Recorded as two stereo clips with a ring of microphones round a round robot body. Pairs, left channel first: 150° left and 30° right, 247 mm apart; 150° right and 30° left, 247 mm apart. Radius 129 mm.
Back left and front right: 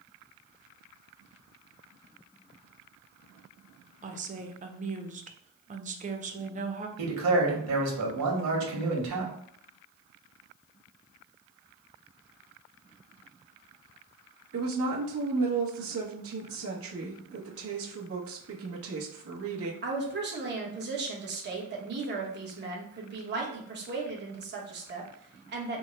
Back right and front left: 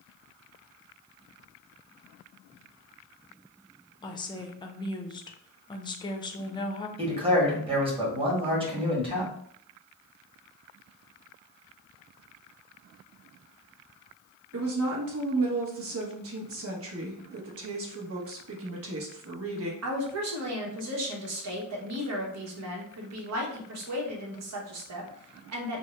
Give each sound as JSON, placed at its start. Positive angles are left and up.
{"t": 4.0, "sound": "a woman speaking", "azimuth_deg": -80, "distance_m": 0.6}
{"t": 7.0, "sound": "a man speaking", "azimuth_deg": -40, "distance_m": 1.5}
{"t": 14.5, "sound": "a woman speaking", "azimuth_deg": 0, "distance_m": 1.2}
{"t": 19.8, "sound": "a woman speaking", "azimuth_deg": 15, "distance_m": 1.2}